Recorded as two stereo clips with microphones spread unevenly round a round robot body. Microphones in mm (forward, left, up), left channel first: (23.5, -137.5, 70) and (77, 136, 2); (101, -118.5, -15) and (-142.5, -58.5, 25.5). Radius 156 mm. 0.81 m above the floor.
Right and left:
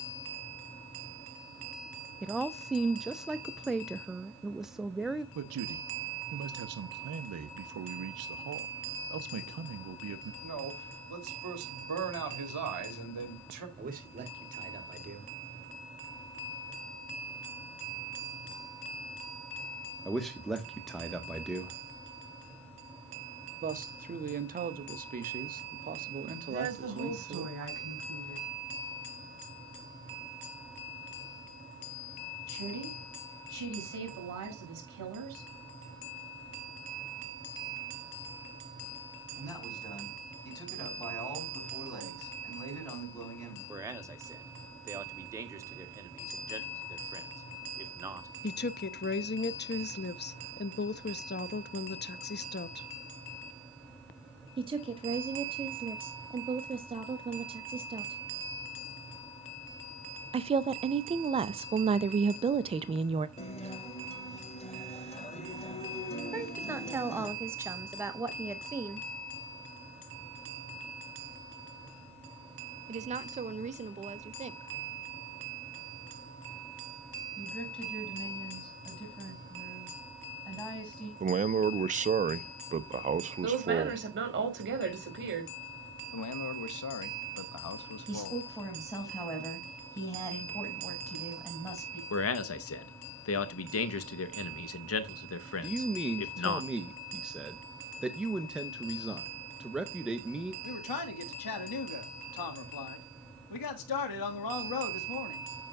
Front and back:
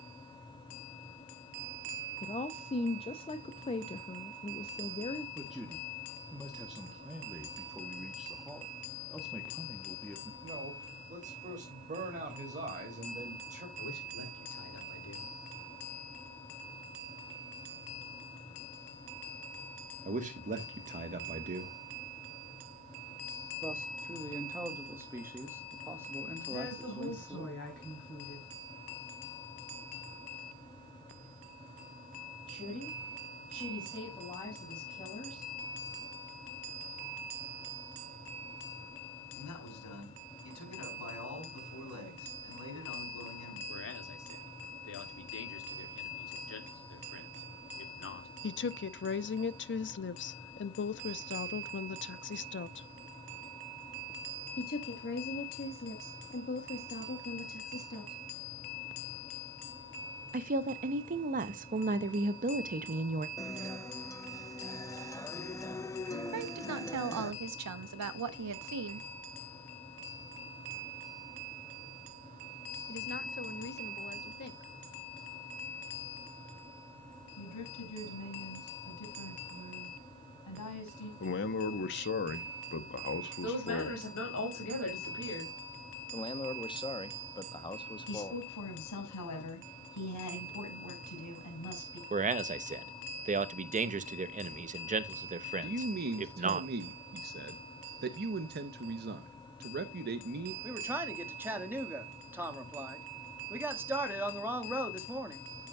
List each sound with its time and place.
2.2 s a woman speaking: 15° left, 0.5 m
5.3 s a man speaking: 75° left, 0.8 m
10.4 s a man speaking: 95° left, 3 m
13.8 s a man speaking: 20° left, 2.5 m
20.1 s a man speaking: 135° left, 1.0 m
23.6 s a man speaking: 75° left, 1.2 m
26.5 s a woman speaking: 40° left, 4.5 m
32.5 s a woman speaking: 60° left, 5.5 m
39.4 s a man speaking: 25° right, 5.5 m
43.7 s a man speaking: 10° left, 1.9 m
48.4 s a woman speaking: 40° right, 0.8 m
54.6 s a woman speaking: 25° left, 1.3 m
60.3 s a woman speaking: 110° left, 0.5 m
63.4 s a guitar: 95° right, 0.6 m
66.3 s a woman speaking: 150° left, 0.9 m
72.9 s a woman speaking: 25° left, 0.9 m
77.4 s a woman speaking: 15° right, 6 m
81.2 s a man speaking: 25° left, 0.7 m
83.4 s a woman speaking: 35° left, 5 m
86.1 s a man speaking: 80° right, 0.9 m
88.1 s a woman speaking: 20° right, 5.5 m
92.1 s a man speaking: 135° right, 0.8 m
95.6 s a man speaking: 140° left, 0.7 m
100.6 s a man speaking: 110° right, 1.7 m